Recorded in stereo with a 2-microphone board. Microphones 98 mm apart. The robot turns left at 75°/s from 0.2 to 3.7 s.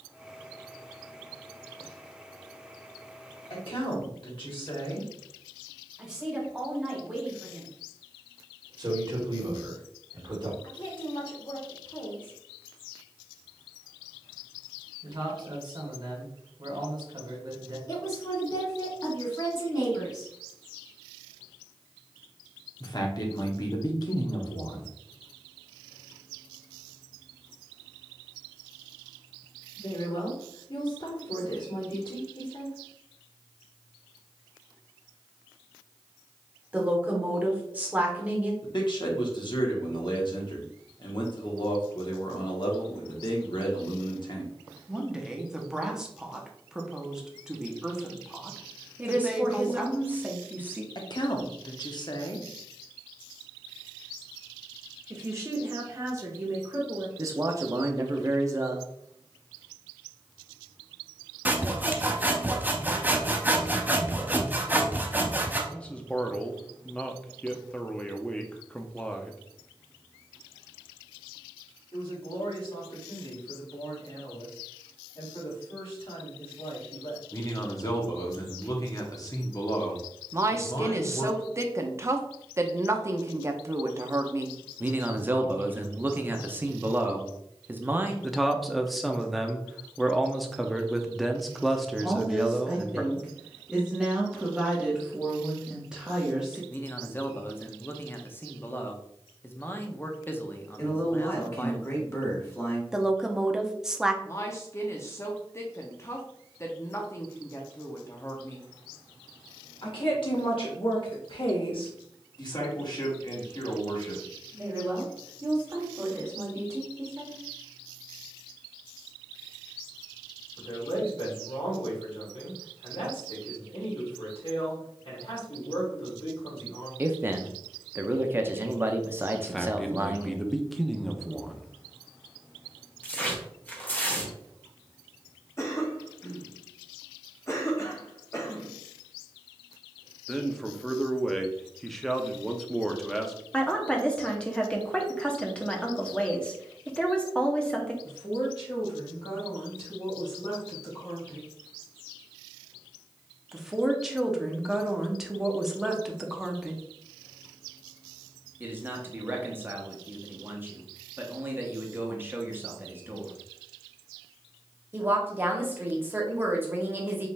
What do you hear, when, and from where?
3.5 s a woman speaking: 75° left (ahead or behind), 2 m; by 5.1 s 65° left (ahead or behind), 2 m
6.0 s a woman speaking: 10° right (ahead or behind), 2 m
8.8 s a man speaking: 50° right (ahead or behind), 2.5 m
10.6 s a woman speaking: 55° left (ahead or behind), 1.6 m
15.0 s a man speaking: 55° right (ahead or behind), 2.5 m
17.9 s a woman speaking: 45° left (ahead or behind), 2.5 m
22.8 s a man speaking: 45° left (ahead or behind), 1.0 m
29.8 s a woman speaking: 65° left (ahead or behind), 2.5 m
36.7 s a woman speaking: 15° right (ahead or behind), 1.3 m
38.6 s a man speaking: 50° left (ahead or behind), 1.2 m
44.9 s a woman speaking: 5° right (ahead or behind), 0.8 m
49.0 s a woman speaking: 20° right (ahead or behind), 1.0 m
51.0 s a woman speaking: 50° left (ahead or behind), 0.8 m
55.1 s a woman speaking: 30° right (ahead or behind), 1.2 m
57.2 s a man speaking: 35° right (ahead or behind), 0.6 m
61.5 s sawing: 20° right (ahead or behind), 0.7 m
65.7 s a man speaking: 10° left (ahead or behind), 0.6 m
71.9 s a man speaking: 65° left (ahead or behind), 2.5 m
77.3 s a man speaking: 35° left (ahead or behind), 1.1 m
80.3 s a woman speaking: 30° right (ahead or behind), 0.6 m
84.8 s a man speaking: 20° right (ahead or behind), 0.6 m
88.2 s a man speaking: centre (ahead or behind), 0.6 m
92.0 s a woman speaking: 10° right (ahead or behind), 1.2 m
96.7 s a man speaking: 25° left (ahead or behind), 0.6 m
100.8 s a man speaking: 30° left (ahead or behind), 1.5 m
102.9 s a woman speaking: 5° right (ahead or behind), 0.6 m
104.2 s a woman speaking: 30° left (ahead or behind), 0.7 m
109.8 s a woman speaking: 65° left (ahead or behind), 1.8 m
112.4 s a man speaking: 50° left (ahead or behind), 1.6 m
114.5 s a woman speaking: 30° right (ahead or behind), 2 m
120.6 s a man speaking: 70° left (ahead or behind), 2.5 m
127.0 s a man speaking: 25° right (ahead or behind), 0.5 m
129.4 s a man speaking: centre (ahead or behind), 0.5 m
133.0 s tearing paper: 15° left (ahead or behind), 1.0 m
135.6 s a cough: 30° left (ahead or behind), 0.8 m
140.3 s a man speaking: 5° left (ahead or behind), 0.6 m
143.5 s a woman speaking: 10° left (ahead or behind), 0.9 m
148.0 s a woman speaking: 50° left (ahead or behind), 2.5 m
153.5 s a woman speaking: 5° right (ahead or behind), 0.8 m
158.6 s a man speaking: 20° right (ahead or behind), 0.9 m
164.9 s a woman speaking: 20° right (ahead or behind), 1.1 m